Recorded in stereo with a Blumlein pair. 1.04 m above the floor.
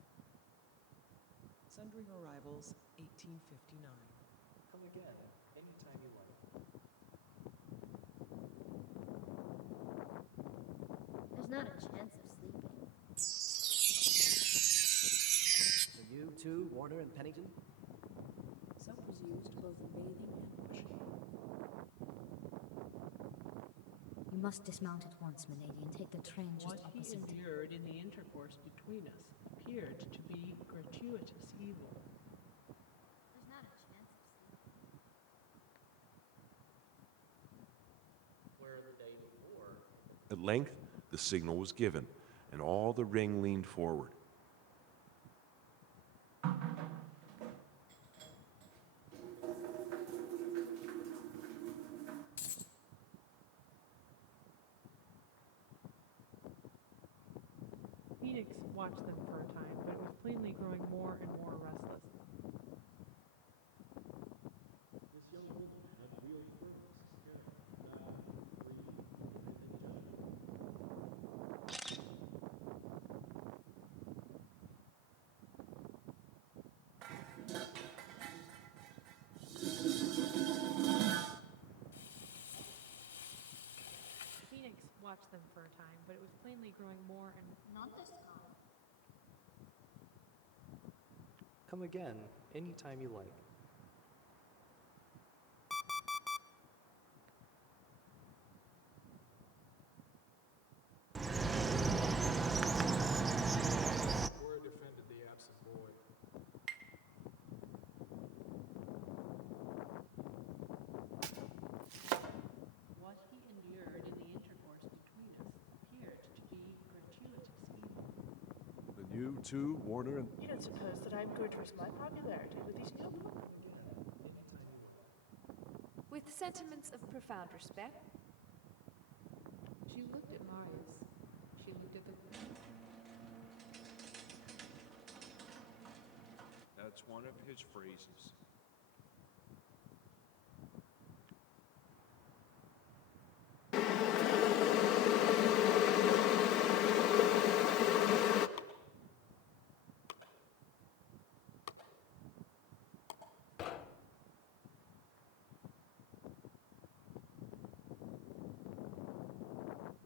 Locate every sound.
1.7 s a woman speaking: 30° right, 1.6 m; by 4.3 s 55° left, 1.1 m
4.7 s a man speaking: 70° right, 2.5 m
11.3 s a woman speaking: 35° left, 1.6 m
13.2 s a chime: 40° right, 0.7 m
16.0 s a man speaking: 50° right, 1.2 m
18.8 s a woman speaking: 55° left, 2 m
24.3 s a woman speaking: 55° left, 1.5 m
26.6 s a woman speaking: 60° left, 1.7 m
33.3 s a woman speaking: 60° left, 3 m
38.6 s a man speaking: 65° right, 3 m
40.3 s a man speaking: 35° right, 0.6 m
46.4 s a running tap: 45° right, 1.0 m
52.4 s a dropped coin: 65° left, 1.4 m
58.2 s a woman speaking: 60° right, 0.5 m
65.1 s a man speaking: 65° right, 4 m
71.7 s a camera shutter: 5° right, 1.3 m
77.0 s dishes clattering: 40° right, 1.1 m
81.9 s frying: 70° left, 4 m
84.5 s a woman speaking: 50° right, 1.3 m
87.6 s a woman speaking: 65° left, 4 m
91.7 s a man speaking: 15° right, 1.5 m
95.7 s an alarm clock: 5° left, 0.6 m
101.2 s a bird: 15° right, 0.9 m
104.4 s a man speaking: 65° left, 3 m
106.7 s tapping: 30° right, 1.3 m
111.2 s chopping: 45° right, 1.1 m
113.0 s a woman speaking: 50° right, 2.5 m
119.0 s a man speaking: 20° left, 0.7 m
120.4 s a woman speaking: 65° left, 3 m
123.4 s a man speaking: 70° right, 4.5 m
126.1 s a woman speaking: 30° right, 1.7 m
129.9 s a woman speaking: 65° right, 2 m
132.3 s a squeak: 25° right, 1.3 m
136.8 s a man speaking: 60° left, 1.4 m
143.7 s boiling: 40° left, 1.4 m
148.6 s chopping: 50° left, 2.5 m
153.6 s knocking: 35° left, 1.0 m